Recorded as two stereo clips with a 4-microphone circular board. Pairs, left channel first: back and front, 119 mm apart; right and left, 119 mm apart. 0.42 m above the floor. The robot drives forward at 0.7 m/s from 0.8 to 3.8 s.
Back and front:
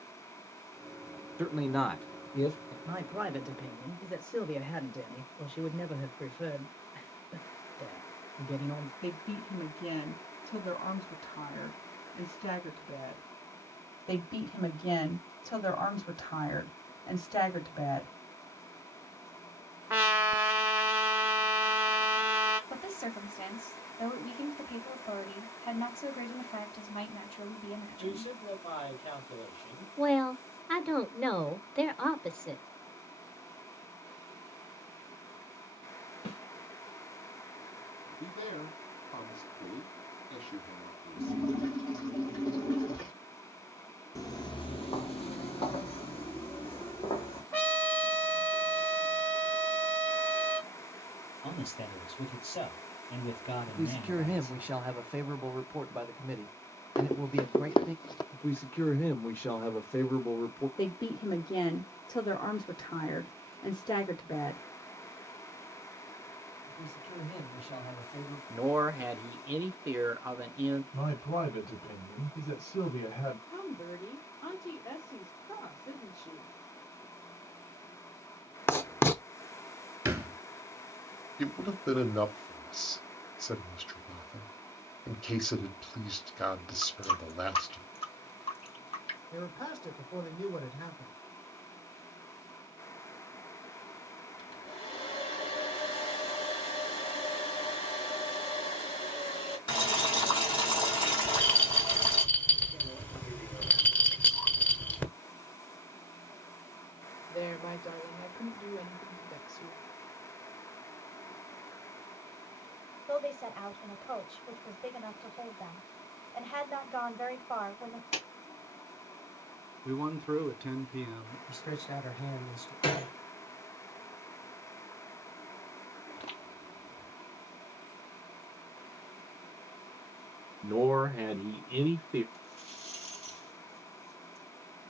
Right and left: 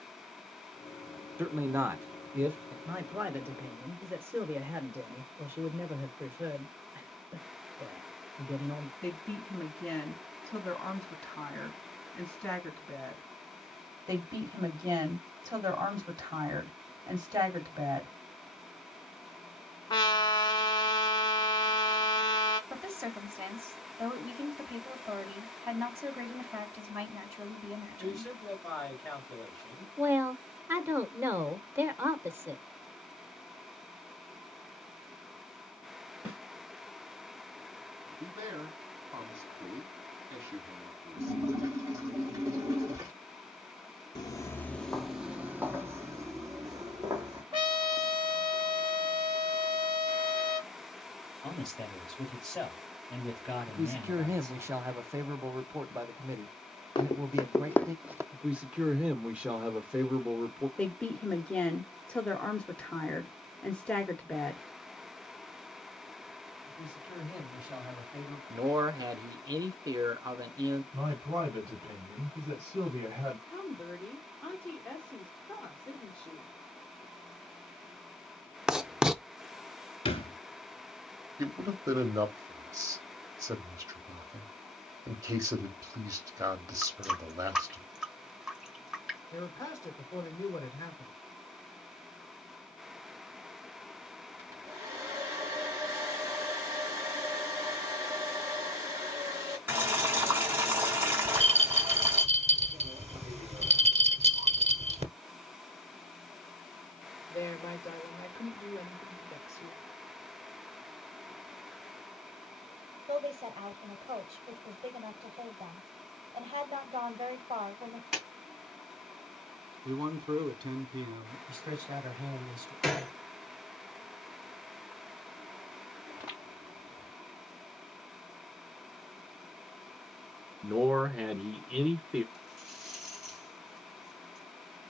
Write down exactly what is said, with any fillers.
Certainly not. If My private opinion is that Sylvia hadn't any, or she would never have preferred but there, we're getting on. They beat him again till their arms were tired and staggered to bed. They beat him again till their arms were tired and staggered to bed. But this circumstance, though it weakened the papal authority, had not so great an effect as might naturally be imagined. To simplify calculation. Well, I don't know. They're opposite. Be there, promised Billy, as she hung up the receiver. Honest, that is, with itself, and with God and man. If we secure him, we shall have a favorable report by the committee, and it will be a great thing. If we secure him, we shall have a favorable report. They beat him again till their arms were tired and staggered to bed. If we secure him, we shall have a favorable... Nor had he any fear of an in... My private opinion is that Sylvia had... Come, Bertie. Auntie Essie's cross, isn't she? It would have been enough for us, said Mister Worthing, in case it had pleased God to spare the last of them. They were past it before they knew what had happened. There, my darling, I couldn't do anything to vex you. So they set out in a coach which was big enough to hold them, and had not gone very far when the... We won through at ten p m She stretched out her hand and stood. Nor had he any fear.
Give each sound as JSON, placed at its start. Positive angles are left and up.
{"t": 1.4, "sound": "a man speaking", "azimuth_deg": 45, "distance_m": 0.8}
{"t": 2.9, "sound": "a man speaking", "azimuth_deg": 30, "distance_m": 1.0}
{"t": 9.0, "sound": "a woman speaking", "azimuth_deg": -170, "distance_m": 3.0}
{"t": 14.1, "sound": "a woman speaking", "azimuth_deg": 140, "distance_m": 2.0}
{"t": 19.9, "sound": "a trumpet", "azimuth_deg": -65, "distance_m": 0.9}
{"t": 22.7, "sound": "a woman speaking", "azimuth_deg": 155, "distance_m": 2.0}
{"t": 28.0, "sound": "a man speaking", "azimuth_deg": 180, "distance_m": 3.0}
{"t": 30.0, "sound": "a woman speaking", "azimuth_deg": 110, "distance_m": 0.9}
{"t": 36.2, "sound": "a snare drum", "azimuth_deg": 160, "distance_m": 2.5}
{"t": 38.1, "sound": "a man speaking", "azimuth_deg": 155, "distance_m": 3.0}
{"t": 41.2, "sound": "a splash", "azimuth_deg": 145, "distance_m": 1.5}
{"t": 44.1, "sound": "footsteps", "azimuth_deg": -130, "distance_m": 0.6}
{"t": 47.5, "sound": "a trumpet", "azimuth_deg": 115, "distance_m": 1.4}
{"t": 51.4, "sound": "a man speaking", "azimuth_deg": -175, "distance_m": 3.0}
{"t": 53.7, "sound": "a man speaking", "azimuth_deg": 60, "distance_m": 0.8}
{"t": 57.0, "sound": "running footsteps", "azimuth_deg": -135, "distance_m": 1.3}
{"t": 58.3, "sound": "a man speaking", "azimuth_deg": 150, "distance_m": 0.8}
{"t": 60.8, "sound": "a woman speaking", "azimuth_deg": -165, "distance_m": 0.9}
{"t": 66.7, "sound": "a man speaking", "azimuth_deg": 165, "distance_m": 4.0}
{"t": 68.5, "sound": "a man speaking", "azimuth_deg": 60, "distance_m": 1.1}
{"t": 70.9, "sound": "a man speaking", "azimuth_deg": 140, "distance_m": 2.0}
{"t": 73.5, "sound": "a woman speaking", "azimuth_deg": -160, "distance_m": 1.5}
{"t": 78.7, "sound": "writing", "azimuth_deg": 165, "distance_m": 0.5}
{"t": 80.0, "sound": "a thud", "azimuth_deg": -65, "distance_m": 0.8}
{"t": 81.4, "sound": "a man speaking", "azimuth_deg": 95, "distance_m": 1.4}
{"t": 86.8, "sound": "a running tap", "azimuth_deg": 175, "distance_m": 1.1}
{"t": 89.3, "sound": "a man speaking", "azimuth_deg": -140, "distance_m": 1.8}
{"t": 94.4, "sound": "a hair dryer", "azimuth_deg": 150, "distance_m": 2.5}
{"t": 99.7, "sound": "boiling", "azimuth_deg": 155, "distance_m": 2.0}
{"t": 101.2, "sound": "a rattle", "azimuth_deg": 105, "distance_m": 1.2}
{"t": 107.3, "sound": "a woman speaking", "azimuth_deg": -145, "distance_m": 1.5}
{"t": 113.1, "sound": "a woman speaking", "azimuth_deg": 105, "distance_m": 1.4}
{"t": 118.1, "sound": "a clap", "azimuth_deg": 175, "distance_m": 3.0}
{"t": 119.8, "sound": "a man speaking", "azimuth_deg": 70, "distance_m": 1.2}
{"t": 121.5, "sound": "a man speaking", "azimuth_deg": 130, "distance_m": 1.9}
{"t": 122.8, "sound": "a gunshot", "azimuth_deg": 180, "distance_m": 1.0}
{"t": 126.1, "sound": "footsteps", "azimuth_deg": 160, "distance_m": 3.5}
{"t": 130.6, "sound": "a man speaking", "azimuth_deg": 25, "distance_m": 1.1}
{"t": 132.3, "sound": "a rattle", "azimuth_deg": 175, "distance_m": 3.5}